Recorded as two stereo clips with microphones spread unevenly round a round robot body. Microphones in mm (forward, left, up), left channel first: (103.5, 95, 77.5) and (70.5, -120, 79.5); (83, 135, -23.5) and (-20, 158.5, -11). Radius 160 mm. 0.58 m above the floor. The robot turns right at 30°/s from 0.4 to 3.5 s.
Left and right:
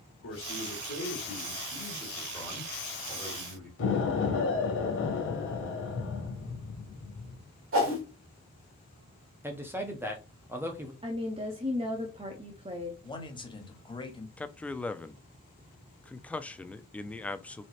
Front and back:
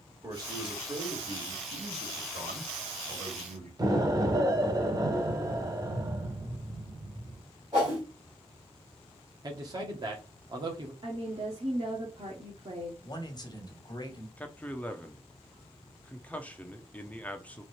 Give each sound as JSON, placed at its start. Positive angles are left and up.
{"t": 0.2, "sound": "a man speaking", "azimuth_deg": 110, "distance_m": 2.0}
{"t": 3.8, "sound": "an explosion", "azimuth_deg": 110, "distance_m": 1.5}
{"t": 7.7, "sound": "a whoosh", "azimuth_deg": -115, "distance_m": 2.0}
{"t": 9.4, "sound": "a man speaking", "azimuth_deg": -170, "distance_m": 0.9}
{"t": 11.0, "sound": "a woman speaking", "azimuth_deg": -150, "distance_m": 0.7}
{"t": 13.0, "sound": "a man speaking", "azimuth_deg": 15, "distance_m": 1.7}
{"t": 14.4, "sound": "a man speaking", "azimuth_deg": 5, "distance_m": 0.6}